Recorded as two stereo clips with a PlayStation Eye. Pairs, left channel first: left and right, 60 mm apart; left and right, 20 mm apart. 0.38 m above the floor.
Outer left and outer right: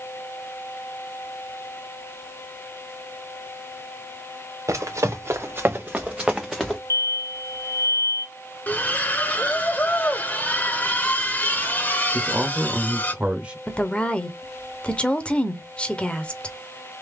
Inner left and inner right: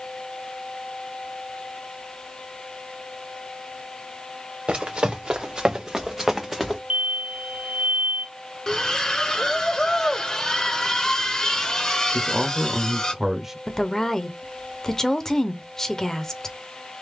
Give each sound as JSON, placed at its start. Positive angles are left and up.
{"t": 4.7, "sound": "running footsteps", "side_deg": -60, "distance_m": 1.8}
{"t": 6.9, "sound": "an explosion", "side_deg": -75, "distance_m": 0.6}
{"t": 8.7, "sound": "a splash", "side_deg": 30, "distance_m": 1.1}
{"t": 12.1, "sound": "a man speaking", "side_deg": -20, "distance_m": 1.2}
{"t": 13.7, "sound": "a woman speaking", "side_deg": 20, "distance_m": 0.8}